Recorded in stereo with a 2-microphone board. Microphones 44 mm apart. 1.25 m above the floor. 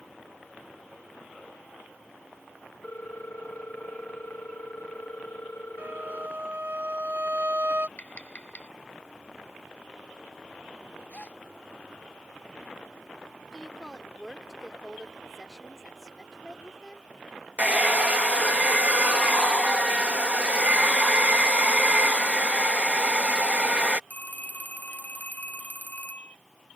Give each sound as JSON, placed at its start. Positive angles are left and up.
{"t": 2.8, "sound": "a ringtone", "side_deg": 65}
{"t": 5.8, "sound": "a violin", "side_deg": -60}
{"t": 8.0, "sound": "tapping", "side_deg": 35}
{"t": 11.1, "sound": "a gasp", "side_deg": 40}
{"t": 13.5, "sound": "a woman speaking", "side_deg": 10}
{"t": 17.6, "sound": "a hair dryer", "side_deg": -35}
{"t": 24.1, "sound": "a phone ringing", "side_deg": 45}